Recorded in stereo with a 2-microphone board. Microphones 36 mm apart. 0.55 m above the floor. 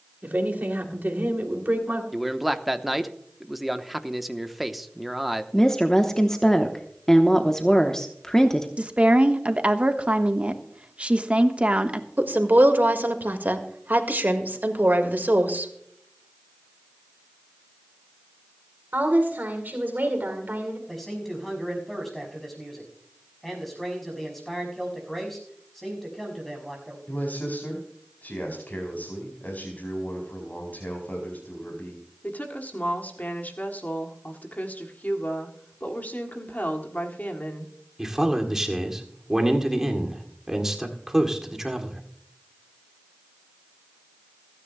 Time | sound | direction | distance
0.2 | a man speaking | 55° right (ahead or behind) | 2 m
2.1 | a man speaking | 5° right (ahead or behind) | 0.8 m
5.5 | a woman speaking | 10° left (ahead or behind) | 0.9 m
8.8 | a woman speaking | 35° right (ahead or behind) | 1.0 m
12.2 | a woman speaking | 60° right (ahead or behind) | 1.7 m
18.9 | a woman speaking | 60° right (ahead or behind) | 2.5 m
20.9 | a man speaking | centre (ahead or behind) | 5.5 m
27.1 | a man speaking | 50° left (ahead or behind) | 4.5 m
32.2 | a woman speaking | 45° left (ahead or behind) | 1.7 m
38.0 | a man speaking | 10° right (ahead or behind) | 1.7 m